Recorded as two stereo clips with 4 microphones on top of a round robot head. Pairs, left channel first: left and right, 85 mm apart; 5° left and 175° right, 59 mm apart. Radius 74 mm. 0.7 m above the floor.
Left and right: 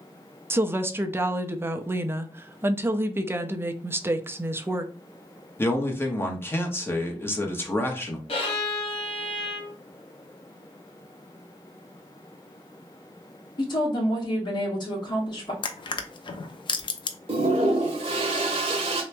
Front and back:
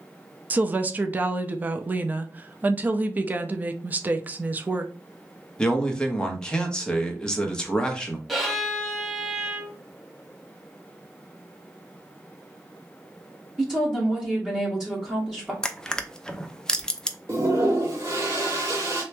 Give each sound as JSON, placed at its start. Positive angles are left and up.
{"t": 0.5, "sound": "a woman speaking", "azimuth_deg": -135, "distance_m": 0.5}
{"t": 5.6, "sound": "a man speaking", "azimuth_deg": 65, "distance_m": 1.1}
{"t": 8.3, "sound": "a violin", "azimuth_deg": 95, "distance_m": 1.1}
{"t": 13.6, "sound": "a woman speaking", "azimuth_deg": 105, "distance_m": 1.6}
{"t": 15.6, "sound": "crushing", "azimuth_deg": 80, "distance_m": 0.6}
{"t": 17.3, "sound": "a toilet flushing", "azimuth_deg": -115, "distance_m": 0.6}